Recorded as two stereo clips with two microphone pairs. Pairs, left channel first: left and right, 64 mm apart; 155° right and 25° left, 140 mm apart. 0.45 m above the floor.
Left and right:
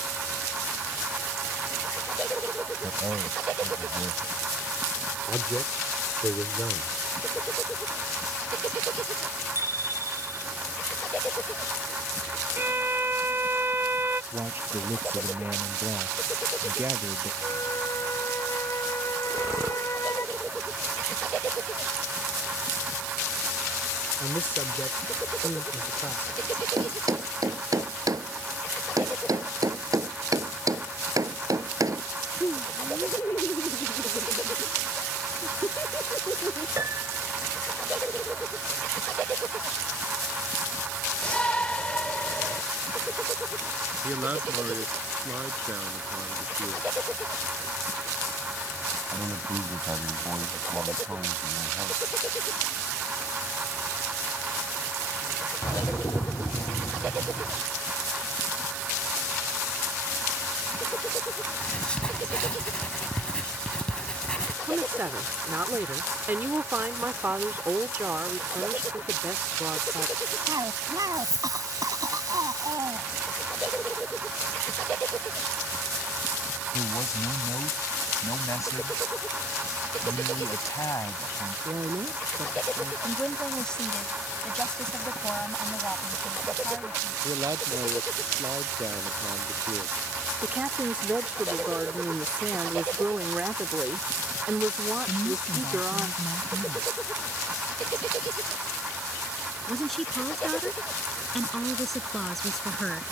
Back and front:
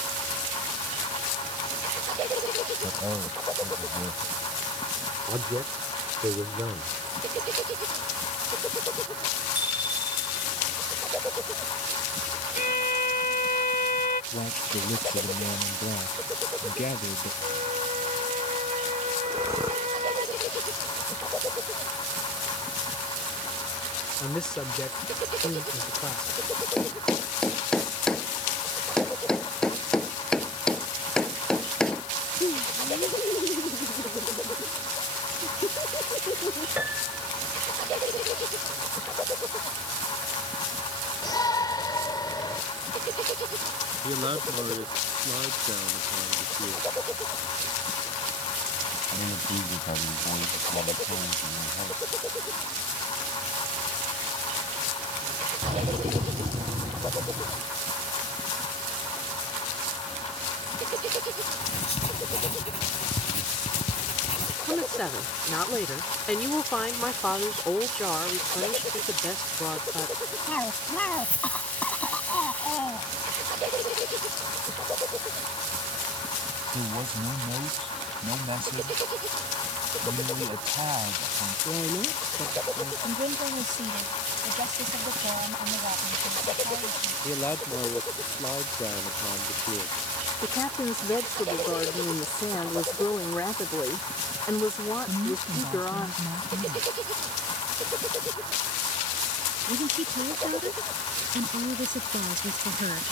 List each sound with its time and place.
2.8 s a man speaking: 50° right
5.2 s a man speaking: 55° left
9.6 s a bicycle bell: 55° right
12.6 s a violin: 145° right
14.3 s a man speaking: 145° right
17.4 s a flute: 50° left
19.2 s breathing: 45° right
24.2 s a man speaking: 120° left
26.8 s a thud: 70° right
32.4 s laughter: 140° left
36.8 s a piano: 55° right
41.2 s a shout: 155° left
44.0 s a man speaking: 30° right
49.1 s a man speaking: 150° right
55.6 s a whoosh: 65° left
61.6 s writing: 165° left
64.6 s a woman speaking: 75° right
70.5 s a cough: 80° right
76.7 s a man speaking: 70° left
81.7 s a woman speaking: 75° right
83.0 s a woman speaking: 10° left
87.2 s a man speaking: 80° right
90.4 s a woman speaking: 115° right
95.1 s a woman speaking: 75° left
99.7 s a woman speaking: straight ahead